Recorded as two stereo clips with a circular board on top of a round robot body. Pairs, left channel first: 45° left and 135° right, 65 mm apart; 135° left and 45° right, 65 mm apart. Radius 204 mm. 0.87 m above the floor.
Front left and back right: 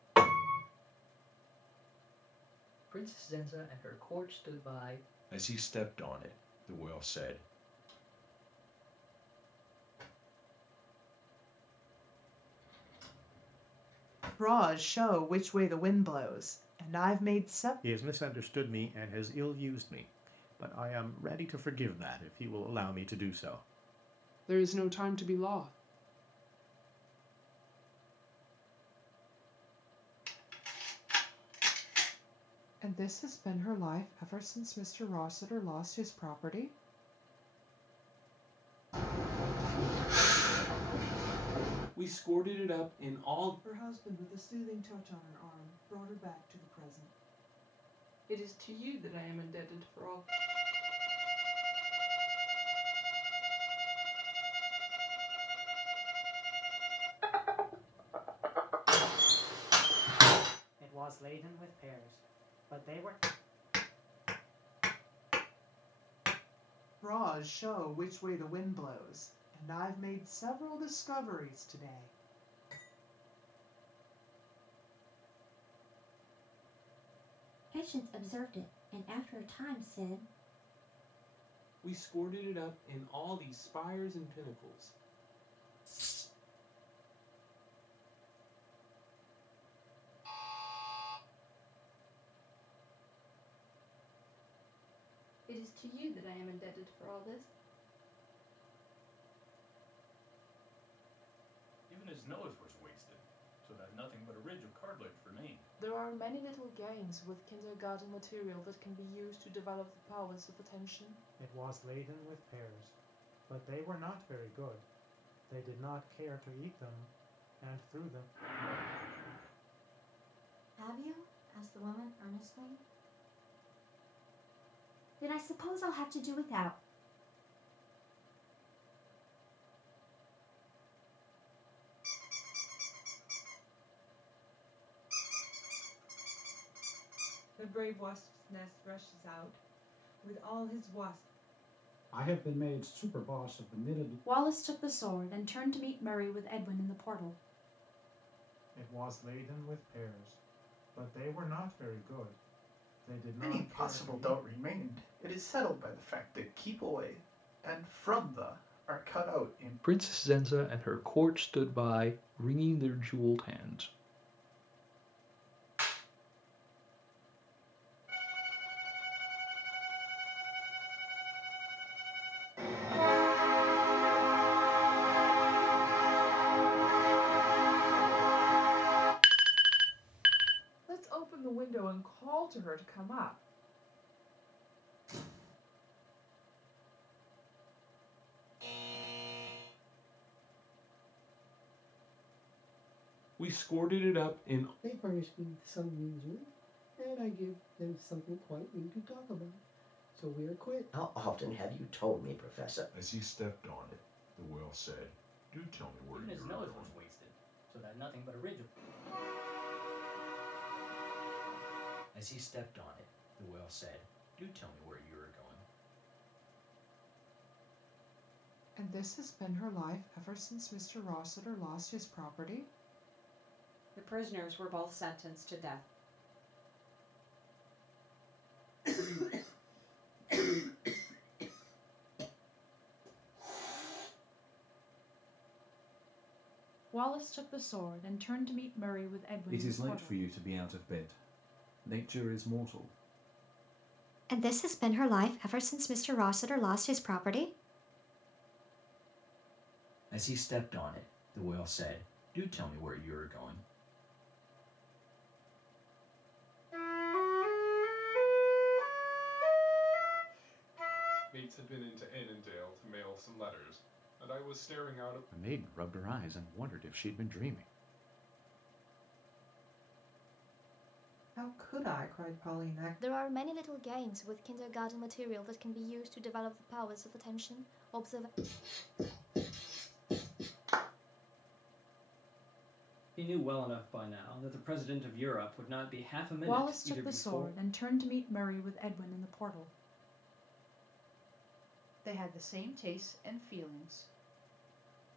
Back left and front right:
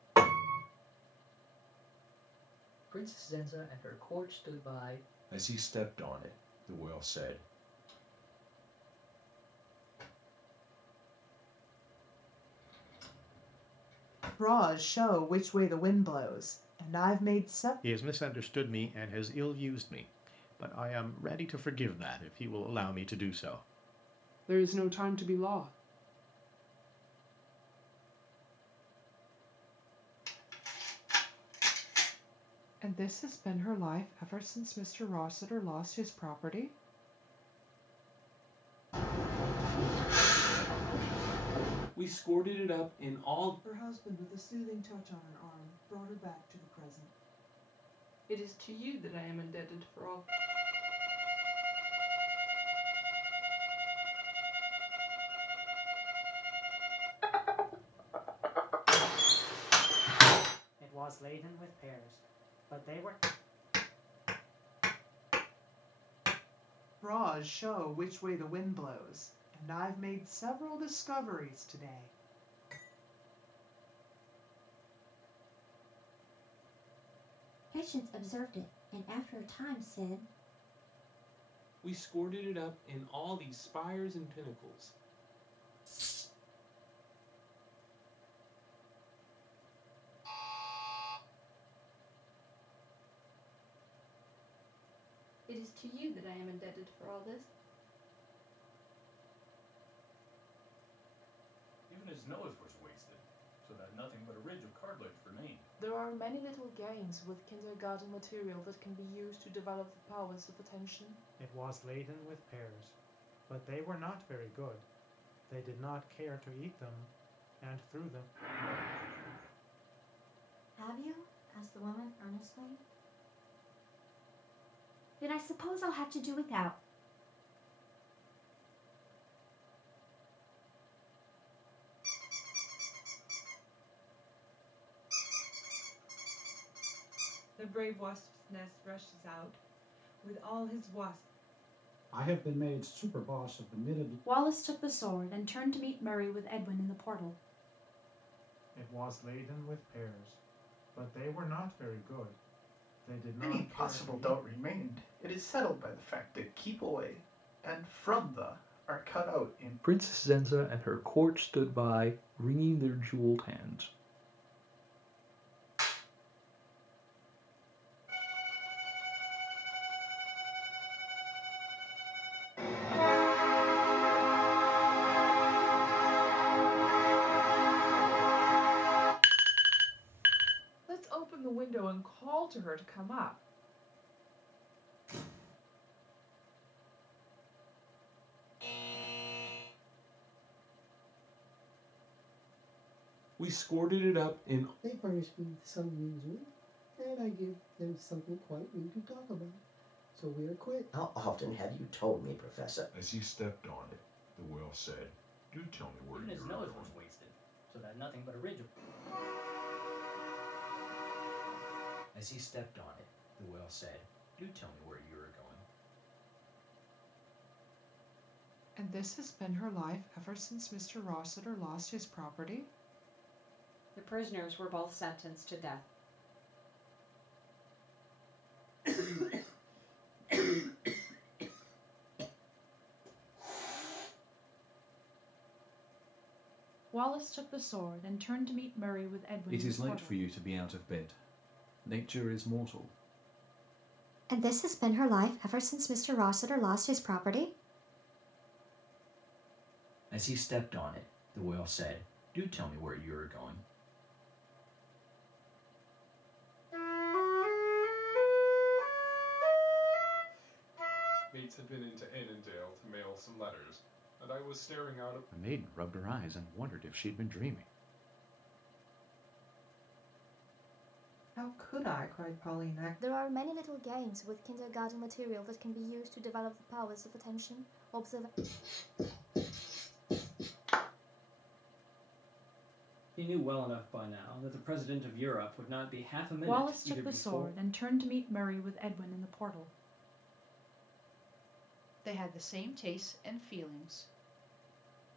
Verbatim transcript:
Princess Zenza and her court stood by as he stepped on it, the whale said. Straws show which way the wind blows, and I've made seven... He has misunderstood me and has ill-used me, but I am ready to forgive that if he will allow me to do so. There is no time to be lost. And this has been her life ever since Mister Rossiter lost his property? We squirted it up in all... Her husband, with a soothing touch on her arm, brought her back to the present. It is to you that I am indebted for all... It was laden with pears, but they were... Straws show which way the wind blows, and I've made several discoveries today. Patience observed it, and after a time said, We squirted it up in all these spires and pinnacles. It is to you that I am indebted for all this. Even his nose was wasted, so that nothing but a ridge of cartilage remained. There are many little games with kindergarten material that can be used to develop the powers of attention. It was laden with pears, but they were not very good. They did not care to eat them, and threw them. Have you? Asked the woman earnestly. Then I suppose I'll have to do without. The brave wasp's nest rushes out with all his wasps. I have been made super boss of the knitted... Wallace took the sword and turned to meet Murray with Edwin in the portal. It was laden with pears, but they were not very good. They did not... Any possible doubt remained. It is settled by the fact that keep away and from the are cut out in... Princess Zenza and her court stood by, wringing their jeweled hands. The window and call to her to come up. We squirted it up in... They furnish me some amusement, and I give them something quite new to talk about. So we're quit. How often have you told me, Professor? As he stepped on it, the whale said, Do tell me where you're going. Even his nose was wasted, so that nothing but a ridge of... As he stepped on it, the whale said, Do tell me where you are going. And this has been her life ever since Mister Rossiter lost his property? The prisoners were both sentenced to death. Wallace took the sword and turned to meet Murray with Edwin. It is late for you to be out of bed. Nature is mortal. And this has been her life ever since Mister Rossiter lost his property? As he stepped on it, the whale said, Do tell me where you are going. Nates had been into Annandale to mail some letters, and I was staring out of... The maiden rubbed her eyes and wondered if she'd been dreaming. How could I? Cried Paulina. There are many little games with kindergarten material that can be used to develop the powers of attention, observation. He knew well enough by now that the President of Europe would not be half a minute... Wallace took the sword and turned to meet Murray with Edwin in the portal. They had the same tastes and feelings.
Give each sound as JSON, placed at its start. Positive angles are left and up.
{"t": 0.2, "sound": "a piano", "azimuth_deg": -60, "distance_m": 1.4}
{"t": 2.9, "sound": "a man speaking", "azimuth_deg": 120, "distance_m": 1.3}
{"t": 5.3, "sound": "a man speaking", "azimuth_deg": -35, "distance_m": 0.7}
{"t": 7.9, "sound": "a drawer", "azimuth_deg": 180, "distance_m": 1.5}
{"t": 14.4, "sound": "a woman speaking", "azimuth_deg": 140, "distance_m": 0.5}
{"t": 17.8, "sound": "a man speaking", "azimuth_deg": -155, "distance_m": 0.6}
{"t": 24.5, "sound": "a woman speaking", "azimuth_deg": -50, "distance_m": 0.7}
{"t": 30.3, "sound": "a camera shutter", "azimuth_deg": 115, "distance_m": 1.2}
{"t": 32.8, "sound": "a woman speaking", "azimuth_deg": 65, "distance_m": 0.5}
{"t": 38.9, "sound": "breathing", "azimuth_deg": -170, "distance_m": 1.7}
{"t": 42.0, "sound": "a man speaking", "azimuth_deg": -175, "distance_m": 1.8}
{"t": 43.6, "sound": "a woman speaking", "azimuth_deg": 140, "distance_m": 1.4}
{"t": 48.3, "sound": "a woman speaking", "azimuth_deg": -175, "distance_m": 1.4}
{"t": 50.3, "sound": "a violin", "azimuth_deg": -35, "distance_m": 0.5}
{"t": 57.2, "sound": "laughter", "azimuth_deg": -170, "distance_m": 0.7}
{"t": 58.9, "sound": "a door slam", "azimuth_deg": -140, "distance_m": 0.8}
{"t": 60.8, "sound": "a man speaking", "azimuth_deg": 175, "distance_m": 1.5}
{"t": 63.2, "sound": "hammering", "azimuth_deg": -60, "distance_m": 1.3}
{"t": 67.0, "sound": "a woman speaking", "azimuth_deg": 30, "distance_m": 0.9}
{"t": 72.7, "sound": "cutlery clinking", "azimuth_deg": 45, "distance_m": 0.9}
{"t": 77.7, "sound": "a woman speaking", "azimuth_deg": 160, "distance_m": 1.6}
{"t": 81.8, "sound": "a man speaking", "azimuth_deg": 45, "distance_m": 1.1}
{"t": 85.9, "sound": "a dropped coin", "azimuth_deg": -10, "distance_m": 0.6}
{"t": 90.2, "sound": "a buzzer", "azimuth_deg": 160, "distance_m": 1.5}
{"t": 95.5, "sound": "a woman speaking", "azimuth_deg": -5, "distance_m": 1.2}
{"t": 101.9, "sound": "a man speaking", "azimuth_deg": 120, "distance_m": 1.6}
{"t": 105.8, "sound": "a woman speaking", "azimuth_deg": 85, "distance_m": 0.8}
{"t": 111.4, "sound": "a man speaking", "azimuth_deg": -130, "distance_m": 0.8}
{"t": 118.3, "sound": "a whoosh", "azimuth_deg": 10, "distance_m": 1.2}
{"t": 120.8, "sound": "a woman speaking", "azimuth_deg": -175, "distance_m": 1.1}
{"t": 125.2, "sound": "a woman speaking", "azimuth_deg": 65, "distance_m": 0.8}
{"t": 132.0, "sound": "a squeak", "azimuth_deg": -70, "distance_m": 0.5}
{"t": 137.6, "sound": "a woman speaking", "azimuth_deg": 40, "distance_m": 1.2}
{"t": 142.1, "sound": "a man speaking", "azimuth_deg": -10, "distance_m": 1.0}
{"t": 144.3, "sound": "a woman speaking", "azimuth_deg": 85, "distance_m": 1.1}
{"t": 148.8, "sound": "a man speaking", "azimuth_deg": -165, "distance_m": 1.8}
{"t": 153.4, "sound": "a man speaking", "azimuth_deg": -170, "distance_m": 1.7}
{"t": 159.8, "sound": "a man speaking", "azimuth_deg": -60, "distance_m": 0.7}
{"t": 165.8, "sound": "a clap", "azimuth_deg": -75, "distance_m": 0.9}
{"t": 168.1, "sound": "a violin", "azimuth_deg": -75, "distance_m": 1.4}
{"t": 172.6, "sound": "a bell", "azimuth_deg": -175, "distance_m": 1.8}
{"t": 179.2, "sound": "an alarm", "azimuth_deg": -70, "distance_m": 0.5}
{"t": 180.9, "sound": "a woman speaking", "azimuth_deg": 55, "distance_m": 1.2}
{"t": 185.1, "sound": "a camera shutter", "azimuth_deg": -100, "distance_m": 0.6}
{"t": 188.6, "sound": "a buzzer", "azimuth_deg": -175, "distance_m": 0.8}
{"t": 193.4, "sound": "a man speaking", "azimuth_deg": -15, "distance_m": 0.6}
{"t": 194.8, "sound": "a man speaking", "azimuth_deg": -20, "distance_m": 1.0}
{"t": 200.9, "sound": "a man speaking", "azimuth_deg": 115, "distance_m": 1.1}
{"t": 202.9, "sound": "a man speaking", "azimuth_deg": -165, "distance_m": 1.7}
{"t": 206.1, "sound": "a man speaking", "azimuth_deg": -175, "distance_m": 1.7}
{"t": 208.8, "sound": "a bell", "azimuth_deg": 105, "distance_m": 1.2}
{"t": 212.1, "sound": "a man speaking", "azimuth_deg": 135, "distance_m": 1.7}
{"t": 218.8, "sound": "a woman speaking", "azimuth_deg": 50, "distance_m": 0.6}
{"t": 224.0, "sound": "a woman speaking", "azimuth_deg": -175, "distance_m": 1.2}
{"t": 228.8, "sound": "a cough", "azimuth_deg": 15, "distance_m": 1.4}
{"t": 233.1, "sound": "a hiss", "azimuth_deg": -130, "distance_m": 0.6}
{"t": 236.9, "sound": "a woman speaking", "azimuth_deg": 5, "distance_m": 0.8}
{"t": 239.5, "sound": "a man speaking", "azimuth_deg": -125, "distance_m": 0.7}
{"t": 244.3, "sound": "a woman speaking", "azimuth_deg": -40, "distance_m": 0.6}
{"t": 250.1, "sound": "a man speaking", "azimuth_deg": 10, "distance_m": 1.4}
{"t": 256.7, "sound": "a flute", "azimuth_deg": 130, "distance_m": 1.7}
{"t": 261.3, "sound": "a man speaking", "azimuth_deg": 115, "distance_m": 1.5}
{"t": 265.3, "sound": "a man speaking", "azimuth_deg": -90, "distance_m": 0.6}
{"t": 271.4, "sound": "a woman speaking", "azimuth_deg": -170, "distance_m": 1.2}
{"t": 273.0, "sound": "a woman speaking", "azimuth_deg": -50, "distance_m": 0.5}
{"t": 278.4, "sound": "writing", "azimuth_deg": 135, "distance_m": 1.7}
{"t": 280.7, "sound": "a clap", "azimuth_deg": -150, "distance_m": 0.6}
{"t": 283.2, "sound": "a man speaking", "azimuth_deg": -50, "distance_m": 0.9}
{"t": 286.5, "sound": "a woman speaking", "azimuth_deg": 15, "distance_m": 0.7}
{"t": 292.1, "sound": "a woman speaking", "azimuth_deg": -130, "distance_m": 0.8}